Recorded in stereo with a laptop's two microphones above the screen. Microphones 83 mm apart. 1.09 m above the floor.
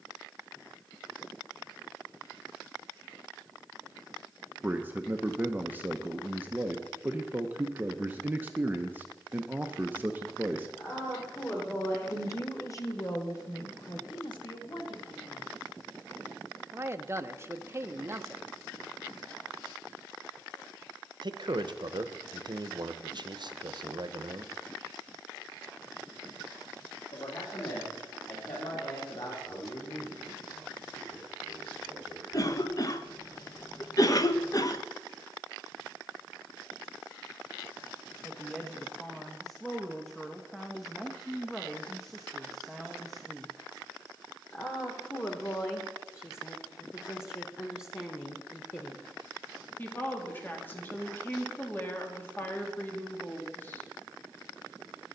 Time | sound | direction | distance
4.6 | a man speaking | 20° right (ahead or behind) | 0.8 m
10.8 | a woman speaking | 30° left (ahead or behind) | 3 m
12.1 | a woman speaking | 40° left (ahead or behind) | 1.4 m
14.1 | a woman speaking | 60° left (ahead or behind) | 1.5 m
16.7 | a man speaking | 30° right (ahead or behind) | 0.7 m
21.2 | a man speaking | 55° right (ahead or behind) | 0.7 m
27.1 | a man speaking | 70° left (ahead or behind) | 3 m
29.4 | a man speaking | 65° left (ahead or behind) | 3 m
32.3 | a cough | 45° left (ahead or behind) | 0.9 m
38.2 | a woman speaking | 5° left (ahead or behind) | 1.2 m
44.5 | a woman speaking | 35° left (ahead or behind) | 0.9 m
49.8 | a woman speaking | 25° left (ahead or behind) | 2.5 m